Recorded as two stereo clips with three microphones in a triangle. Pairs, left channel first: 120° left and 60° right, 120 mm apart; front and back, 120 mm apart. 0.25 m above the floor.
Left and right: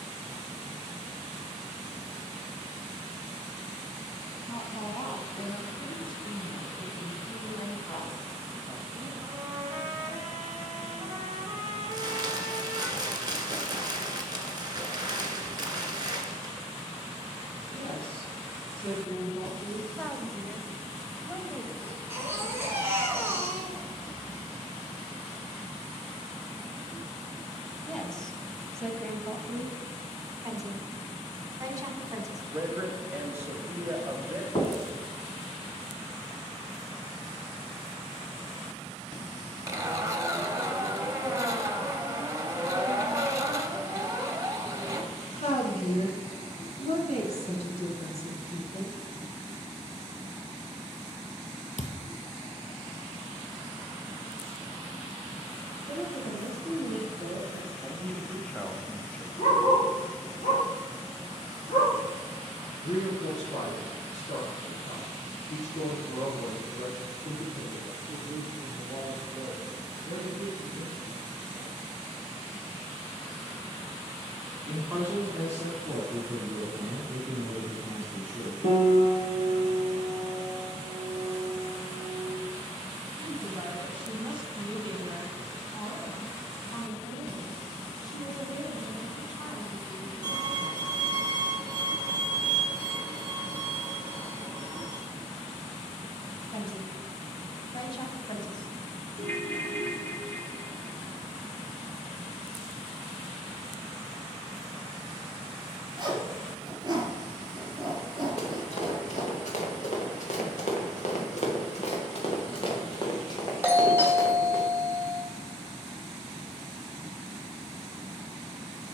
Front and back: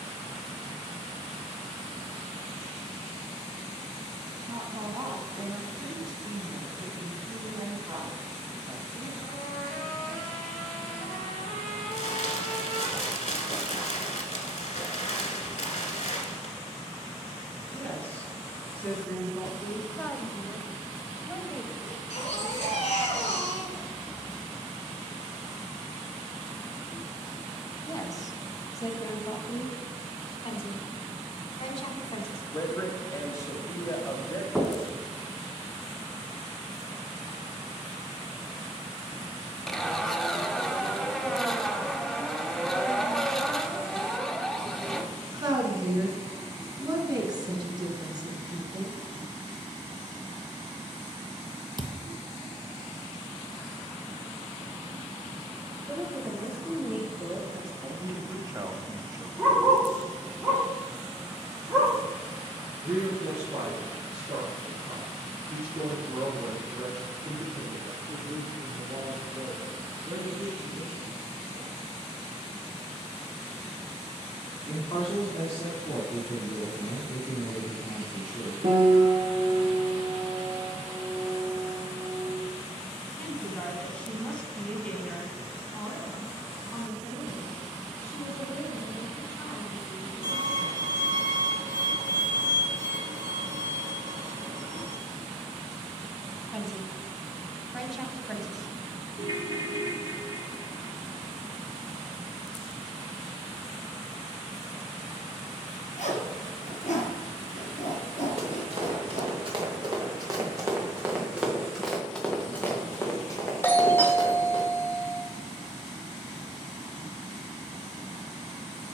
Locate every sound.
4.5 s a woman speaking: 140° left, 2.0 m
9.2 s a trumpet: 5° left, 3 m
11.9 s crumpling: 5° right, 1.5 m
17.7 s a woman speaking: 80° left, 2.5 m
19.9 s a woman speaking: 45° left, 0.9 m
21.8 s a baby crying: 10° left, 2 m
27.9 s a woman speaking: 40° left, 1.1 m
30.4 s a woman speaking: 5° right, 1.6 m
32.5 s a man speaking: 5° right, 1.0 m
34.5 s knocking: 90° left, 1.2 m
39.7 s a zipper: 85° right, 0.8 m
45.3 s a woman speaking: 130° left, 2.5 m
51.8 s a thud: 130° left, 0.9 m
55.9 s a woman speaking: 105° left, 4 m
57.8 s a man speaking: 175° right, 1.0 m
59.4 s a dog barking: 100° left, 4 m
62.8 s a man speaking: 110° left, 3 m
68.0 s a man speaking: 155° left, 1.9 m
74.7 s a man speaking: 15° left, 1.8 m
78.6 s a piano: 150° left, 3 m
83.1 s a woman speaking: 75° right, 1.3 m
85.7 s a woman speaking: 70° left, 3 m
90.2 s a violin: 165° left, 1.9 m
96.5 s a woman speaking: 95° left, 1.5 m
99.2 s a ringtone: straight behind, 0.7 m
106.0 s a zipper: 5° right, 4 m
108.4 s running footsteps: 145° left, 3.5 m; by 114.6 s 50° left, 3.5 m
113.6 s a doorbell: 30° right, 1.4 m